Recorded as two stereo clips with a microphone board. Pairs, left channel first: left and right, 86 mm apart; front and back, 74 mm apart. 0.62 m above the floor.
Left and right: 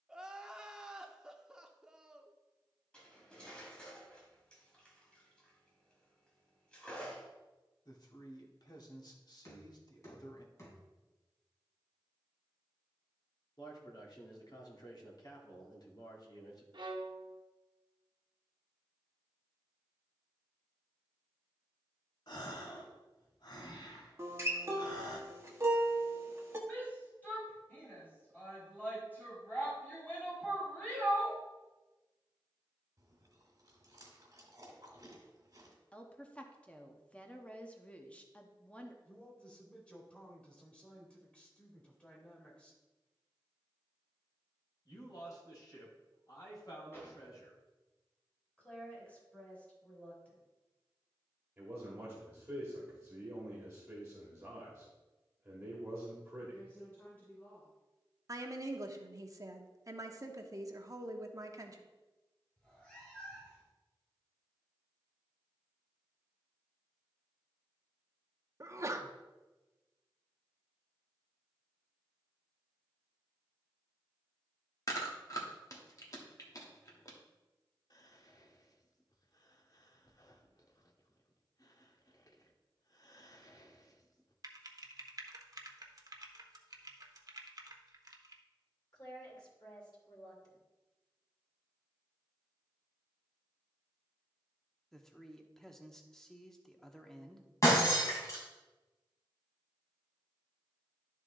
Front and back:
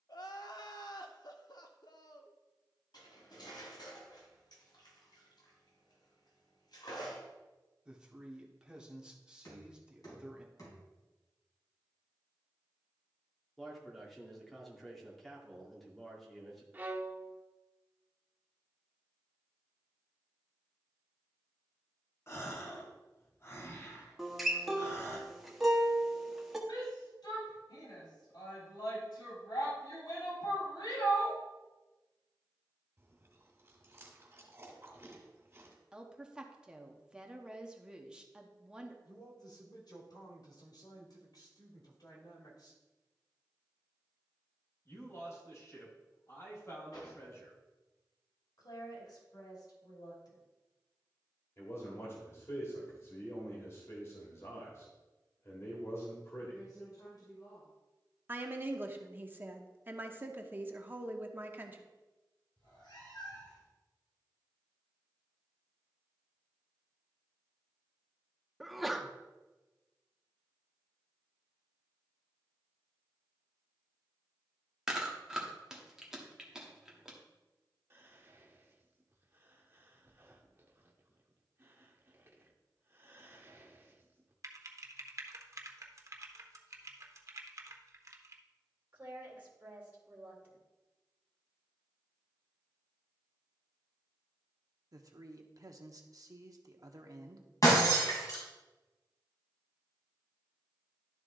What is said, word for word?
Oh! The three peasants seized the other end. Large production is the concentration of capital into large units. Mister Penis, I'd like to wrap you in a burrito! El Perfecto Veda Rose Rouge, a wonder. You ought to submit your tongue to some scientific student of dynamics. You lost the ship. I found the treasure. Clara expressed reluctance. It wasn't much of his face I could see, only his face and his eyes. And they wasn't pretty. There's no time to do law. I am an Englishman, he said, and my sympathies are wholly with my country. Clara expressed reluctance. The three peasants seized the other end.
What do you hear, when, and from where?
0.1 s crying: 10° right, 0.7 m
2.9 s cutlery clinking: 10° left, 2 m
7.8 s a man speaking: 105° left, 1.5 m
9.4 s knocking: 35° left, 3.5 m
13.6 s a man speaking: 90° left, 1.7 m
16.7 s a violin: 115° right, 0.6 m
22.3 s a gasp: 55° left, 1.5 m
24.2 s a guitar: 95° right, 1.1 m
26.7 s a shout: 20° left, 3.5 m
33.0 s chewing: 130° right, 1.8 m
35.9 s a woman speaking: 125° left, 0.8 m
39.0 s a man speaking: 15° left, 2.5 m
44.9 s a man speaking: 45° left, 3 m
46.9 s a drawer: 30° left, 3 m
48.6 s a woman speaking: 15° left, 2.5 m
51.6 s a man speaking: 25° right, 1.7 m
56.5 s a woman speaking: 25° left, 2.5 m
58.3 s a woman speaking: 125° right, 0.8 m
62.6 s a cat meowing: 10° left, 3.5 m
68.6 s a sneeze: 90° right, 0.6 m
74.9 s chewing: 100° left, 1.3 m
77.9 s whispering: 125° left, 1.1 m
84.4 s typing on a keyboard: 135° right, 0.8 m
88.9 s a woman speaking: 120° left, 2.5 m
94.9 s a man speaking: 175° left, 0.9 m
97.6 s breaking glass: 40° left, 3 m